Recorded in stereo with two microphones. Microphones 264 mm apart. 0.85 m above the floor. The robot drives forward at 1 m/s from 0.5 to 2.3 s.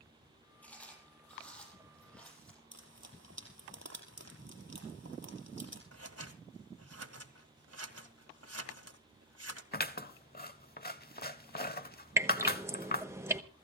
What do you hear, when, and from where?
0.6 s chewing: 5° left (ahead or behind), 6.5 m
2.7 s frying: 70° right (ahead or behind), 5.5 m
5.9 s scissors: 65° right (ahead or behind), 1.7 m
9.7 s scissors: 35° left (ahead or behind), 0.7 m
12.2 s dripping: 10° right (ahead or behind), 0.9 m